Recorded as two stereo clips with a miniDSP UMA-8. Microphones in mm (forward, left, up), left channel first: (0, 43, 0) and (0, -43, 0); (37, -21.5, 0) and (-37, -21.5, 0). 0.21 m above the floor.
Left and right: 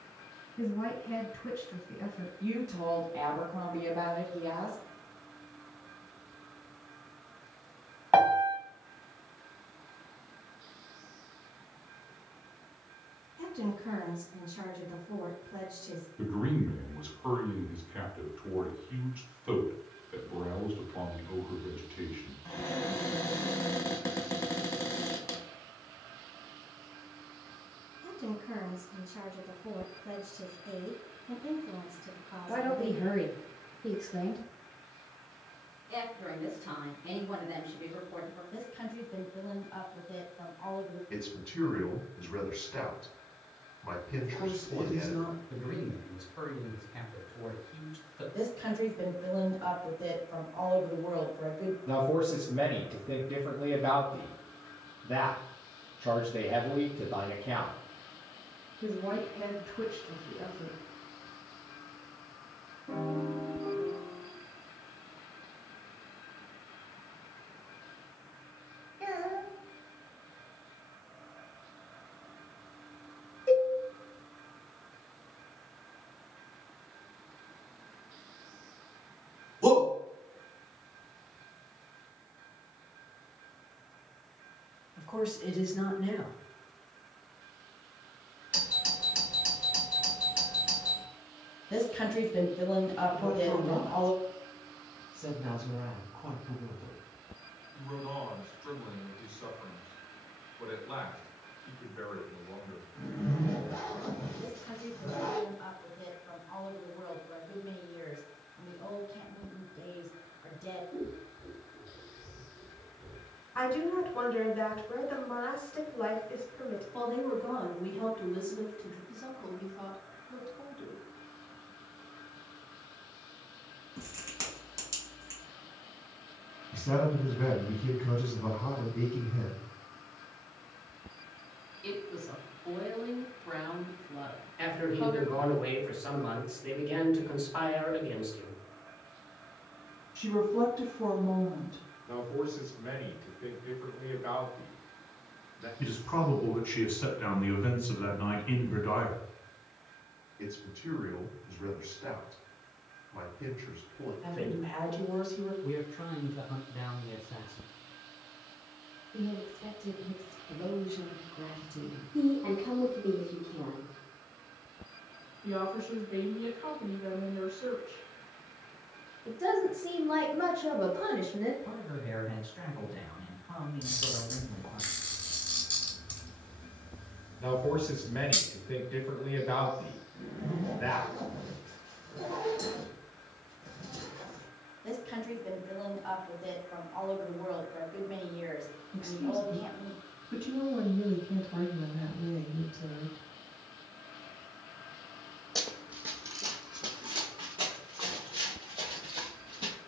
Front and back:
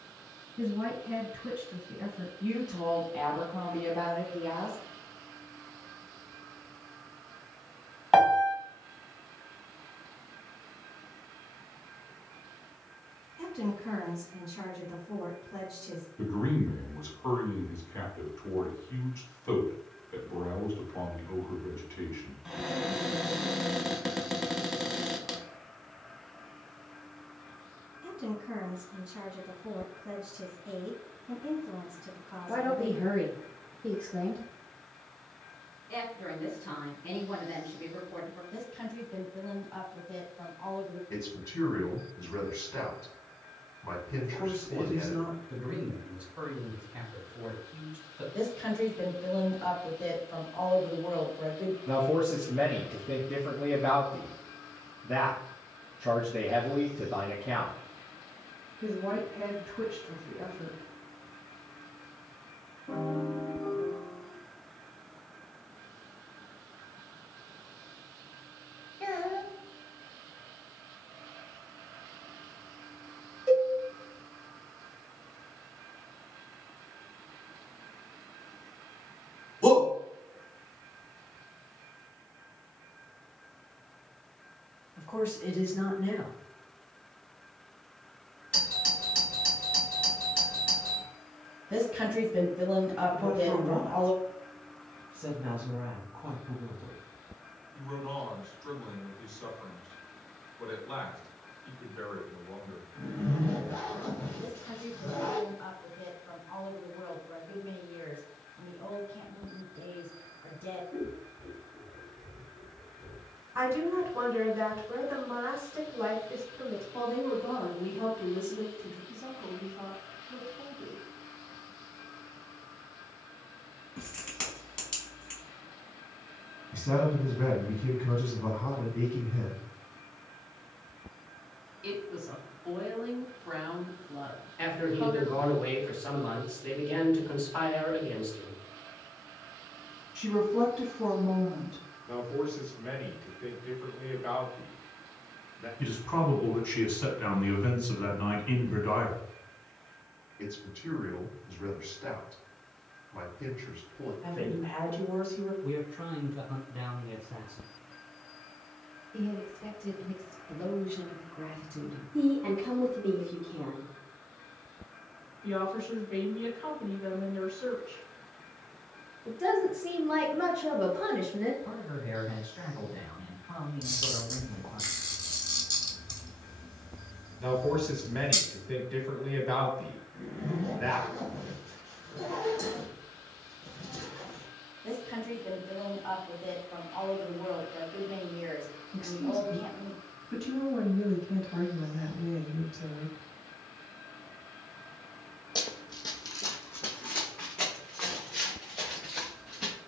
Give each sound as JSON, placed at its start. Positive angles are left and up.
{"t": 0.6, "sound": "a woman speaking", "azimuth_deg": 140, "distance_m": 1.6}
{"t": 2.4, "sound": "a woman speaking", "azimuth_deg": -100, "distance_m": 1.2}
{"t": 8.1, "sound": "a piano", "azimuth_deg": -100, "distance_m": 0.8}
{"t": 13.4, "sound": "a woman speaking", "azimuth_deg": -85, "distance_m": 1.6}
{"t": 16.2, "sound": "a man speaking", "azimuth_deg": -25, "distance_m": 1.3}
{"t": 22.4, "sound": "a cupboard door", "azimuth_deg": 100, "distance_m": 0.5}
{"t": 28.0, "sound": "a woman speaking", "azimuth_deg": -105, "distance_m": 1.8}
{"t": 32.5, "sound": "a woman speaking", "azimuth_deg": 0, "distance_m": 1.0}
{"t": 35.9, "sound": "a woman speaking", "azimuth_deg": -60, "distance_m": 2.0}
{"t": 38.5, "sound": "a woman speaking", "azimuth_deg": 60, "distance_m": 1.1}
{"t": 41.1, "sound": "a man speaking", "azimuth_deg": 15, "distance_m": 1.5}
{"t": 44.2, "sound": "a man speaking", "azimuth_deg": -55, "distance_m": 1.6}
{"t": 45.5, "sound": "a man speaking", "azimuth_deg": -160, "distance_m": 1.3}
{"t": 48.3, "sound": "a woman speaking", "azimuth_deg": -70, "distance_m": 2.0}
{"t": 51.9, "sound": "a man speaking", "azimuth_deg": -100, "distance_m": 1.7}
{"t": 58.8, "sound": "a woman speaking", "azimuth_deg": -100, "distance_m": 1.6}
{"t": 62.9, "sound": "a piano", "azimuth_deg": -40, "distance_m": 1.8}
{"t": 69.0, "sound": "a child speaking", "azimuth_deg": -50, "distance_m": 0.6}
{"t": 73.5, "sound": "a cowbell", "azimuth_deg": 125, "distance_m": 1.1}
{"t": 79.6, "sound": "a shout", "azimuth_deg": -50, "distance_m": 1.8}
{"t": 85.0, "sound": "a man speaking", "azimuth_deg": -15, "distance_m": 1.1}
{"t": 88.5, "sound": "a doorbell", "azimuth_deg": -50, "distance_m": 1.5}
{"t": 91.7, "sound": "a woman speaking", "azimuth_deg": 150, "distance_m": 1.6}
{"t": 93.1, "sound": "a woman speaking", "azimuth_deg": -140, "distance_m": 1.0}
{"t": 97.7, "sound": "a man speaking", "azimuth_deg": -65, "distance_m": 1.6}
{"t": 103.0, "sound": "a zipper", "azimuth_deg": 50, "distance_m": 1.5}
{"t": 104.4, "sound": "a woman speaking", "azimuth_deg": 50, "distance_m": 1.5}
{"t": 110.9, "sound": "scissors", "azimuth_deg": 155, "distance_m": 1.1}
{"t": 113.5, "sound": "a woman speaking", "azimuth_deg": 155, "distance_m": 1.2}
{"t": 116.9, "sound": "a woman speaking", "azimuth_deg": 40, "distance_m": 1.6}
{"t": 119.1, "sound": "a woman speaking", "azimuth_deg": -10, "distance_m": 1.3}
{"t": 124.0, "sound": "a crack", "azimuth_deg": -75, "distance_m": 1.3}
{"t": 126.7, "sound": "a man speaking", "azimuth_deg": 35, "distance_m": 1.6}
{"t": 131.8, "sound": "a woman speaking", "azimuth_deg": 150, "distance_m": 1.0}
{"t": 134.6, "sound": "a man speaking", "azimuth_deg": -30, "distance_m": 1.7}
{"t": 140.2, "sound": "a woman speaking", "azimuth_deg": -100, "distance_m": 1.9}
{"t": 142.1, "sound": "a man speaking", "azimuth_deg": -60, "distance_m": 1.9}
{"t": 145.8, "sound": "a man speaking", "azimuth_deg": 45, "distance_m": 1.7}
{"t": 150.4, "sound": "a man speaking", "azimuth_deg": -65, "distance_m": 1.7}
{"t": 154.2, "sound": "a woman speaking", "azimuth_deg": -5, "distance_m": 1.6}
{"t": 155.6, "sound": "a man speaking", "azimuth_deg": 130, "distance_m": 1.4}
{"t": 159.1, "sound": "a woman speaking", "azimuth_deg": -60, "distance_m": 2.0}
{"t": 162.1, "sound": "a woman speaking", "azimuth_deg": -95, "distance_m": 1.9}
{"t": 165.4, "sound": "a woman speaking", "azimuth_deg": -70, "distance_m": 1.9}
{"t": 169.2, "sound": "a woman speaking", "azimuth_deg": -105, "distance_m": 1.3}
{"t": 171.6, "sound": "a man speaking", "azimuth_deg": 35, "distance_m": 1.2}
{"t": 173.8, "sound": "a camera shutter", "azimuth_deg": 20, "distance_m": 0.9}
{"t": 177.4, "sound": "a man speaking", "azimuth_deg": 70, "distance_m": 1.0}
{"t": 180.1, "sound": "a zipper", "azimuth_deg": -55, "distance_m": 1.9}
{"t": 184.8, "sound": "a woman speaking", "azimuth_deg": -10, "distance_m": 1.4}
{"t": 188.9, "sound": "a woman speaking", "azimuth_deg": -75, "distance_m": 1.0}
{"t": 195.6, "sound": "running footsteps", "azimuth_deg": 5, "distance_m": 0.5}